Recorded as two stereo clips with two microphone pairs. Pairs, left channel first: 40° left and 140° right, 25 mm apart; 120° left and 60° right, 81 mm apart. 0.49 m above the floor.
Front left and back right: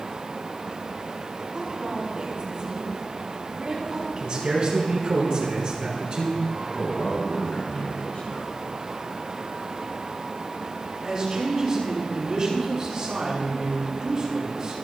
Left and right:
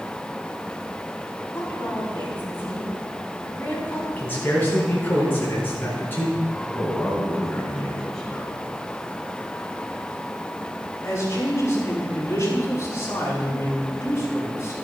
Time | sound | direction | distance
1.5 | a woman speaking | straight behind | 4.5 m
4.2 | a man speaking | straight behind | 5 m
6.5 | a man speaking | 35° left | 4.5 m
11.0 | a man speaking | 170° left | 5 m